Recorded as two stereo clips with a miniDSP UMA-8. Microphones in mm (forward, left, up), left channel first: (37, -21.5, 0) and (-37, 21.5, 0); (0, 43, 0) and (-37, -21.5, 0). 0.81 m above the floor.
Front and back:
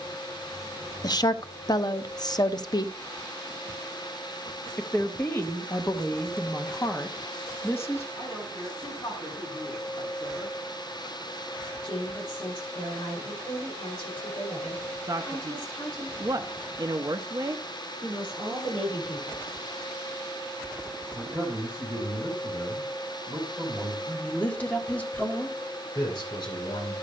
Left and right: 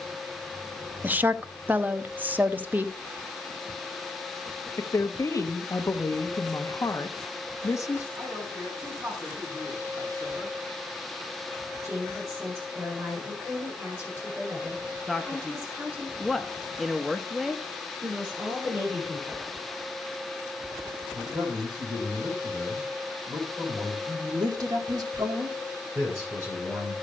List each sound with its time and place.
1.0 s a woman speaking: 60° right, 0.7 m
4.8 s a woman speaking: 25° left, 0.9 m
8.2 s a man speaking: 75° right, 5 m
11.8 s a woman speaking: 65° right, 8.5 m
15.1 s a man speaking: 150° left, 0.7 m
18.0 s a woman speaking: 65° right, 9 m
21.1 s a man speaking: 120° right, 4.5 m
24.1 s a woman speaking: 105° right, 1.8 m
25.9 s a man speaking: 65° right, 9.5 m